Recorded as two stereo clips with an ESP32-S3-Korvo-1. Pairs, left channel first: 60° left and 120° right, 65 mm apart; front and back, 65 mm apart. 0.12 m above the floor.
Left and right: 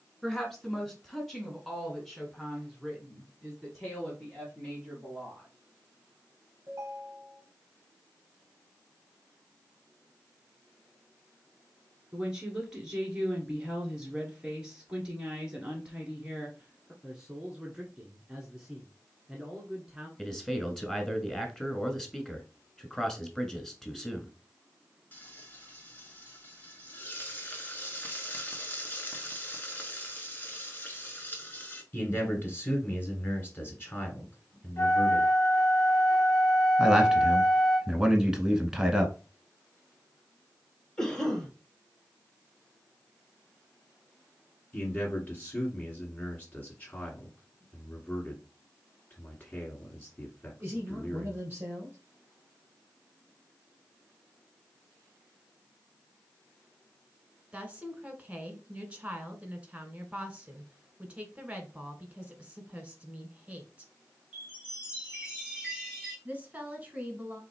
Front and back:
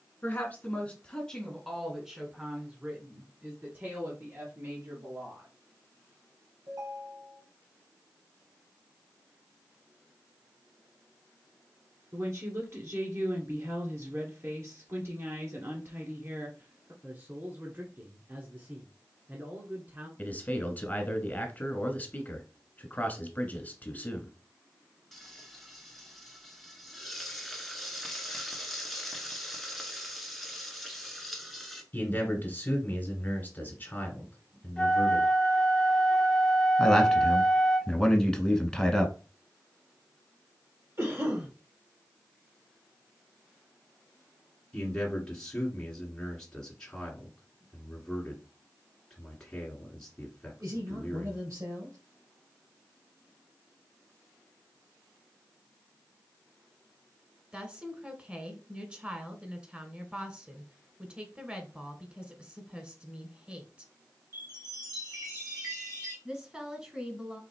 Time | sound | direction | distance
0.2 | a woman speaking | 20° right | 1.6 m
6.7 | a ringtone | 165° right | 2.5 m
12.1 | a woman speaking | 165° left | 1.5 m
17.0 | a man speaking | 170° left | 1.2 m
20.2 | a man speaking | 15° right | 1.1 m
25.1 | frying | 90° left | 1.1 m
31.9 | a man speaking | 40° left | 1.7 m
34.8 | a flute | 80° left | 1.5 m
36.8 | a man speaking | 60° right | 1.1 m
41.0 | a cough | 140° left | 2.5 m
44.7 | a man speaking | 75° left | 1.5 m
50.6 | a man speaking | 175° right | 2.5 m
57.5 | a woman speaking | 140° right | 1.1 m
64.3 | a chime | 165° left | 3 m
66.2 | a woman speaking | 125° right | 1.4 m